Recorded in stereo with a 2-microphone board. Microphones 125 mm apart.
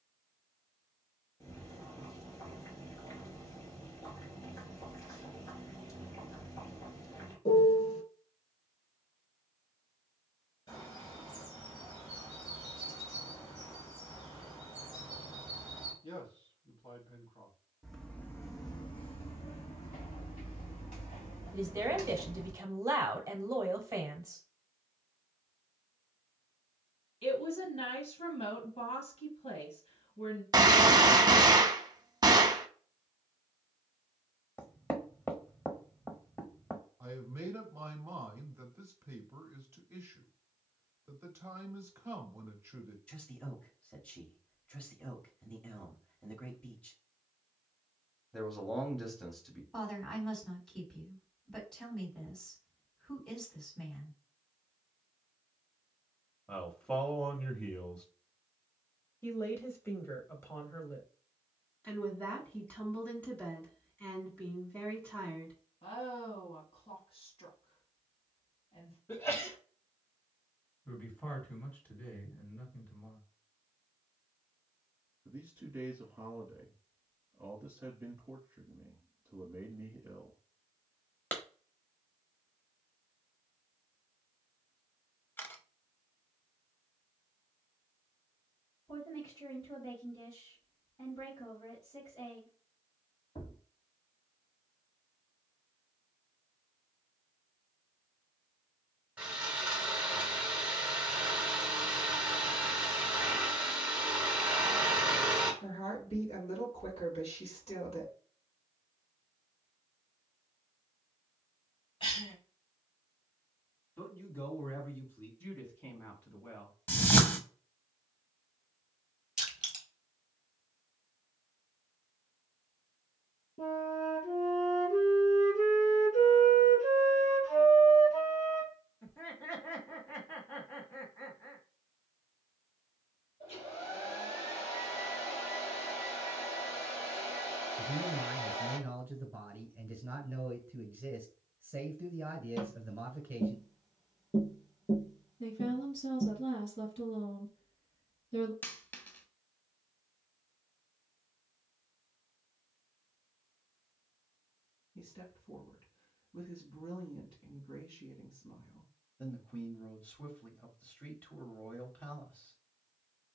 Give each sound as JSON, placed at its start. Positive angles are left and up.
{"t": 1.4, "sound": "boiling", "side_deg": 30, "distance_m": 2.0}
{"t": 7.5, "sound": "a piano", "side_deg": 65, "distance_m": 0.8}
{"t": 10.7, "sound": "a bird", "side_deg": 40, "distance_m": 2.5}
{"t": 16.0, "sound": "a man speaking", "side_deg": 45, "distance_m": 2.0}
{"t": 17.8, "sound": "footsteps", "side_deg": 0, "distance_m": 0.9}
{"t": 21.5, "sound": "a woman speaking", "side_deg": -30, "distance_m": 1.1}
{"t": 27.2, "sound": "a woman speaking", "side_deg": 60, "distance_m": 2.5}
{"t": 30.5, "sound": "a gunshot", "side_deg": -30, "distance_m": 0.5}
{"t": 34.6, "sound": "knocking", "side_deg": 15, "distance_m": 1.0}
{"t": 37.0, "sound": "a man speaking", "side_deg": -20, "distance_m": 1.0}
{"t": 43.1, "sound": "a man speaking", "side_deg": 10, "distance_m": 1.2}
{"t": 48.3, "sound": "a man speaking", "side_deg": 0, "distance_m": 1.1}
{"t": 49.7, "sound": "a woman speaking", "side_deg": 5, "distance_m": 2.0}
{"t": 56.5, "sound": "a man speaking", "side_deg": 10, "distance_m": 0.9}
{"t": 59.2, "sound": "a woman speaking", "side_deg": 20, "distance_m": 1.0}
{"t": 61.8, "sound": "a woman speaking", "side_deg": 15, "distance_m": 1.7}
{"t": 65.8, "sound": "a woman speaking", "side_deg": 55, "distance_m": 2.5}
{"t": 69.1, "sound": "a sneeze", "side_deg": 20, "distance_m": 1.6}
{"t": 70.8, "sound": "a man speaking", "side_deg": 15, "distance_m": 2.0}
{"t": 75.2, "sound": "a man speaking", "side_deg": -20, "distance_m": 1.7}
{"t": 81.3, "sound": "a clap", "side_deg": 15, "distance_m": 0.8}
{"t": 85.4, "sound": "a camera shutter", "side_deg": 20, "distance_m": 0.6}
{"t": 88.9, "sound": "a woman speaking", "side_deg": 55, "distance_m": 2.5}
{"t": 93.3, "sound": "a thud", "side_deg": 45, "distance_m": 1.9}
{"t": 99.2, "sound": "sawing", "side_deg": -10, "distance_m": 1.7}
{"t": 105.6, "sound": "a woman speaking", "side_deg": 60, "distance_m": 3.0}
{"t": 112.0, "sound": "a cough", "side_deg": 50, "distance_m": 1.8}
{"t": 114.0, "sound": "a man speaking", "side_deg": 20, "distance_m": 2.0}
{"t": 115.4, "sound": "a woman speaking", "side_deg": 20, "distance_m": 1.5}
{"t": 116.9, "sound": "a whoosh", "side_deg": 15, "distance_m": 0.8}
{"t": 119.4, "sound": "crushing", "side_deg": 80, "distance_m": 1.5}
{"t": 123.6, "sound": "a flute", "side_deg": 75, "distance_m": 2.0}
{"t": 129.0, "sound": "laughter", "side_deg": 20, "distance_m": 1.6}
{"t": 133.4, "sound": "a hair dryer", "side_deg": 65, "distance_m": 1.9}
{"t": 137.8, "sound": "a man speaking", "side_deg": -20, "distance_m": 1.3}
{"t": 142.6, "sound": "tapping", "side_deg": 80, "distance_m": 2.5}
{"t": 145.4, "sound": "a woman speaking", "side_deg": 55, "distance_m": 2.5}
{"t": 148.6, "sound": "a dropped coin", "side_deg": 15, "distance_m": 0.6}
{"t": 154.9, "sound": "a woman speaking", "side_deg": 45, "distance_m": 2.0}
{"t": 159.2, "sound": "a man speaking", "side_deg": 15, "distance_m": 1.2}